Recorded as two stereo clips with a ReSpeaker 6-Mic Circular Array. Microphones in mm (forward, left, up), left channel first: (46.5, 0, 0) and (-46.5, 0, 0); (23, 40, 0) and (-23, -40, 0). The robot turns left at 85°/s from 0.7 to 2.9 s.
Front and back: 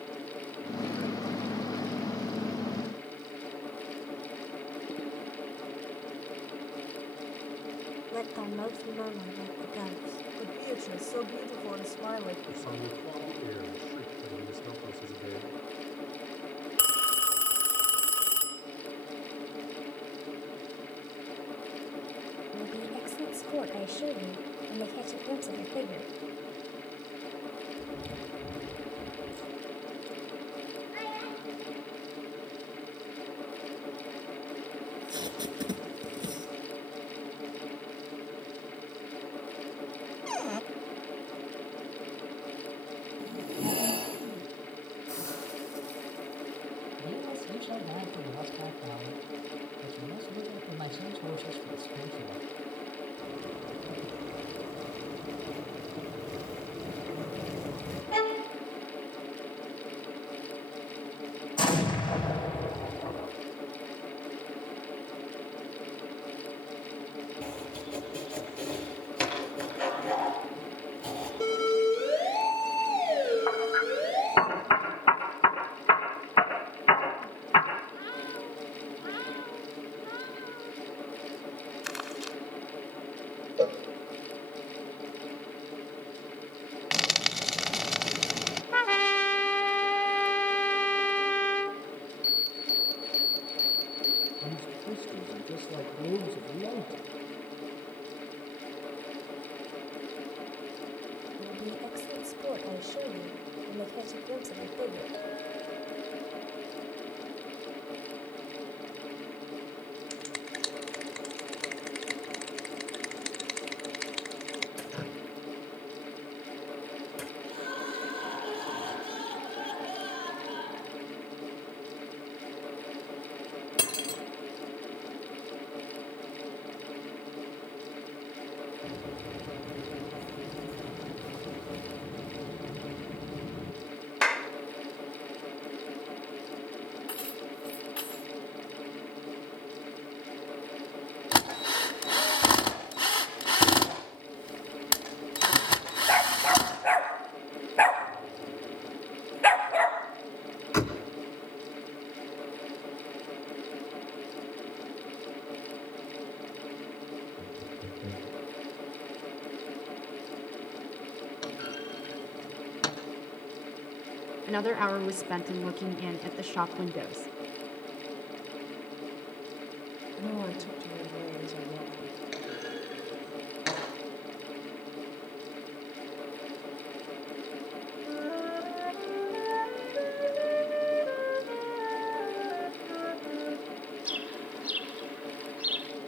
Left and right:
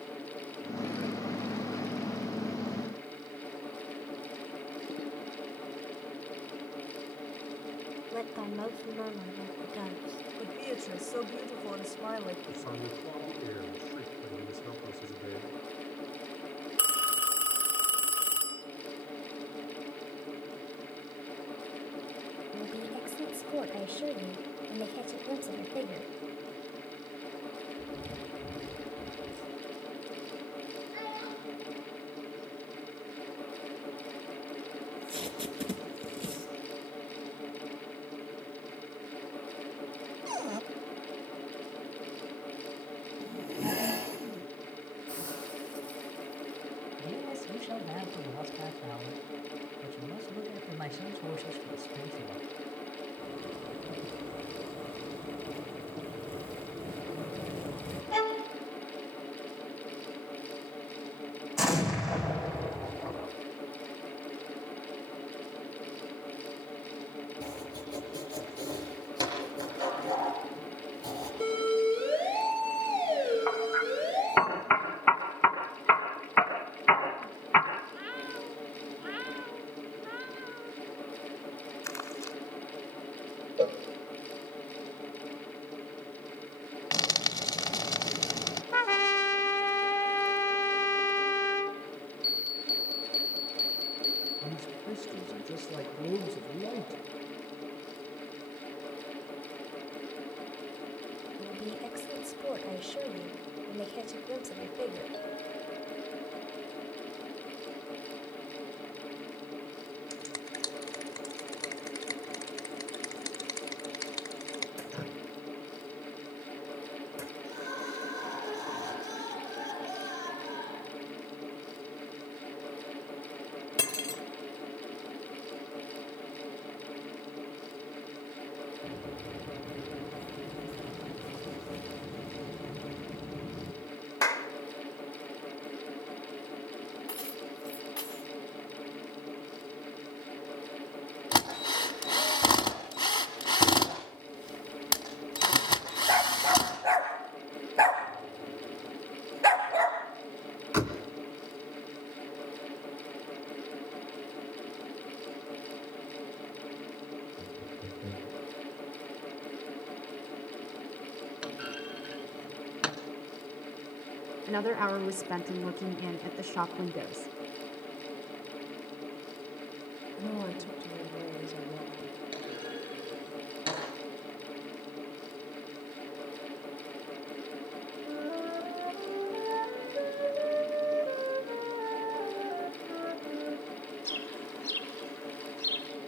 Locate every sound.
4.9 s a ringtone: 30° right, 6.5 m
8.1 s a woman speaking: 50° right, 1.4 m
10.4 s a woman speaking: 30° right, 1.6 m
12.5 s a man speaking: 5° left, 5.5 m
16.8 s a phone ringing: 60° right, 0.7 m
22.5 s a woman speaking: 55° right, 2.5 m
27.8 s chewing: 160° right, 9 m
30.9 s a child speaking: 70° right, 4.5 m
34.8 s tape being pulled: 145° right, 2.5 m
40.3 s a cupboard door: 80° right, 0.5 m
43.2 s a zipper: 175° right, 3.5 m
45.1 s a hiss: 60° right, 7.5 m
47.0 s a man speaking: straight behind, 2.5 m
53.2 s a zipper: 100° right, 7 m
58.1 s a violin: straight ahead, 3.5 m
61.6 s an explosion: 35° right, 3.5 m
67.4 s chopping: 80° right, 6 m
71.4 s a siren: 50° right, 8 m
73.5 s hammering: 10° right, 3 m
77.9 s a cat meowing: 45° right, 1.3 m
81.8 s crumpling: 90° left, 1.6 m
83.6 s a cowbell: 140° right, 0.8 m
86.9 s frying: 90° left, 1.2 m
88.7 s a trumpet: 50° left, 1.3 m
92.2 s an alarm: 105° right, 7 m
94.4 s a man speaking: 25° right, 8 m
101.4 s a woman speaking: 155° left, 1.7 m
105.1 s a clink: 40° left, 2 m
110.1 s a finger snap: 75° left, 1.0 m
114.8 s dripping: 90° right, 1.3 m
117.4 s crying: 165° right, 8 m
123.8 s cutlery clinking: 20° left, 0.9 m
128.8 s footsteps: 50° right, 7 m; by 133.7 s 20° right, 5.5 m
134.2 s a clap: 75° left, 1.0 m
137.1 s keys jangling: 20° left, 2 m
141.3 s a drill: 25° left, 1.8 m
146.1 s a dog barking: 70° right, 2.5 m
150.7 s a door slam: 60° right, 2.5 m
157.4 s laughter: 160° right, 9 m
161.4 s a clunk: 40° right, 1.4 m
164.5 s a woman speaking: 110° right, 1.1 m
170.2 s a woman speaking: 20° left, 1.6 m
172.3 s a clunk: 95° right, 8 m
178.0 s a flute: 90° right, 2 m
184.1 s a bird: 115° left, 0.9 m